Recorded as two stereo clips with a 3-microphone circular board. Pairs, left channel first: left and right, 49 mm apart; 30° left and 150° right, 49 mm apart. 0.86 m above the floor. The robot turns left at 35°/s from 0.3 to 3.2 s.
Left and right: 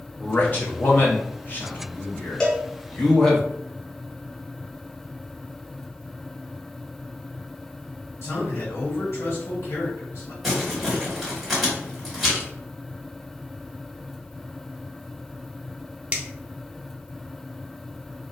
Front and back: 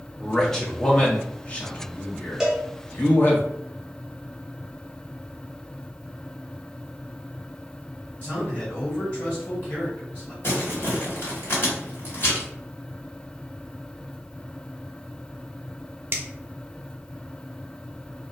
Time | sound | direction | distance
0.2 | a man speaking | 115° left | 0.8 m
2.4 | a cowbell | 145° left | 0.8 m
8.2 | a man speaking | 75° left | 1.5 m
10.4 | crumpling | 5° right | 1.3 m
16.1 | a finger snap | 145° right | 0.5 m